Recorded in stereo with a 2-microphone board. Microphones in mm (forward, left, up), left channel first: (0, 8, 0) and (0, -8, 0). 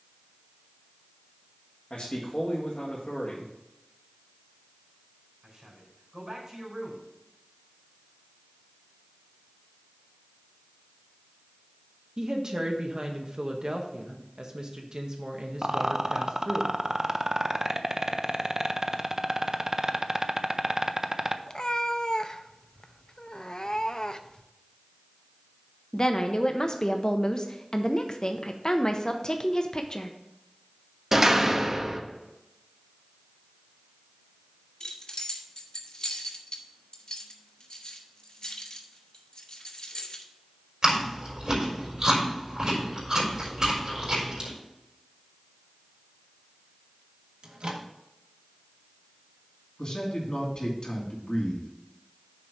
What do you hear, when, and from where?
1.9 s a man speaking: 80° left, 1.6 m
5.4 s a man speaking: 40° right (ahead or behind), 4.5 m
12.2 s a woman speaking: 45° right (ahead or behind), 1.2 m
15.6 s a rattle: 30° right (ahead or behind), 0.5 m
21.5 s a cat meowing: 40° left (ahead or behind), 0.5 m
25.9 s a woman speaking: 50° left (ahead or behind), 0.8 m
31.1 s a door slam: 30° right (ahead or behind), 0.8 m
34.8 s keys jangling: 55° left (ahead or behind), 1.1 m
40.8 s chewing: 40° right (ahead or behind), 4.5 m
47.4 s a microwave: 65° right (ahead or behind), 1.0 m
49.8 s a man speaking: 55° left (ahead or behind), 2.5 m